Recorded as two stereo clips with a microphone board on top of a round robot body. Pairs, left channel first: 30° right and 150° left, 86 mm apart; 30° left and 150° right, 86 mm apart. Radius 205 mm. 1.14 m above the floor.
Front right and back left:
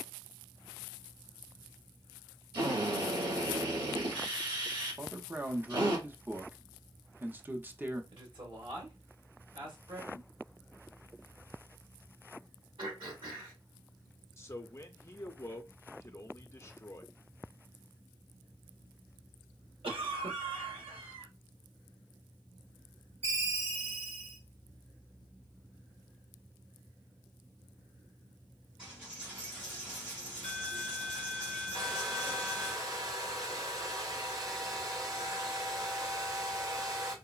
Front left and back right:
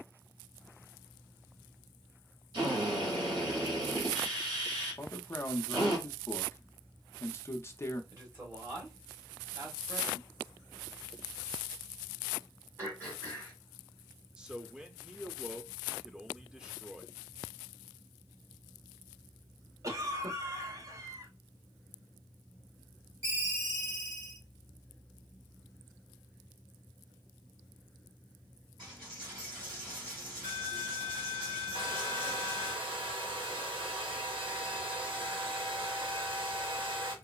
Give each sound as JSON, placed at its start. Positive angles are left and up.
{"t": 2.5, "sound": "a drill", "azimuth_deg": 180, "distance_m": 1.8}
{"t": 5.0, "sound": "a man speaking", "azimuth_deg": 85, "distance_m": 0.7}
{"t": 8.1, "sound": "a man speaking", "azimuth_deg": 155, "distance_m": 2.0}
{"t": 12.8, "sound": "throat clearing", "azimuth_deg": 155, "distance_m": 2.5}
{"t": 14.4, "sound": "a man speaking", "azimuth_deg": -75, "distance_m": 0.7}
{"t": 19.8, "sound": "a cough", "azimuth_deg": 160, "distance_m": 1.1}
{"t": 23.2, "sound": "a ringtone", "azimuth_deg": 160, "distance_m": 2.0}
{"t": 28.8, "sound": "a dropped coin", "azimuth_deg": 170, "distance_m": 1.3}
{"t": 31.7, "sound": "a hair dryer", "azimuth_deg": -165, "distance_m": 0.8}